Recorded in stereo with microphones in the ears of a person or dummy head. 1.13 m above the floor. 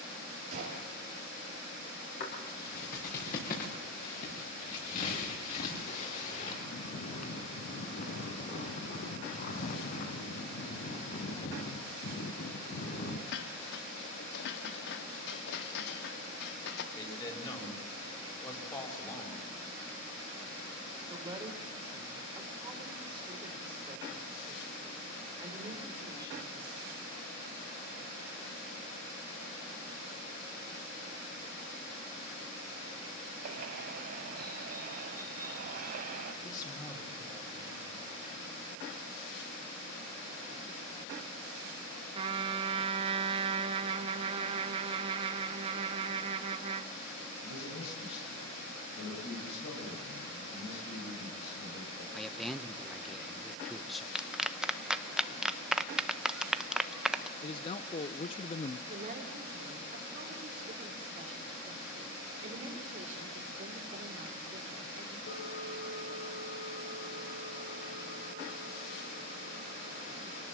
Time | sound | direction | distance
0.5 | a gunshot | 35° right (ahead or behind) | 5.5 m
2.2 | footsteps | 45° left (ahead or behind) | 7.5 m
6.6 | snoring | 45° left (ahead or behind) | 2 m
13.3 | dishes clattering | 60° left (ahead or behind) | 1.3 m
16.9 | a man speaking | 20° left (ahead or behind) | 5.5 m
21.1 | a woman speaking | 15° right (ahead or behind) | 3.5 m
33.4 | a bird | 45° right (ahead or behind) | 1.8 m
36.4 | a man speaking | 20° left (ahead or behind) | 4 m
42.1 | a trumpet | 35° right (ahead or behind) | 0.9 m
47.4 | a man speaking | 65° left (ahead or behind) | 5.5 m
52.1 | a man speaking | 5° right (ahead or behind) | 0.7 m
54.1 | a clap | 5° right (ahead or behind) | 0.8 m
57.4 | a man speaking | 25° left (ahead or behind) | 0.5 m
58.9 | a woman speaking | 45° right (ahead or behind) | 2.5 m
65.3 | a bell | 60° left (ahead or behind) | 5.5 m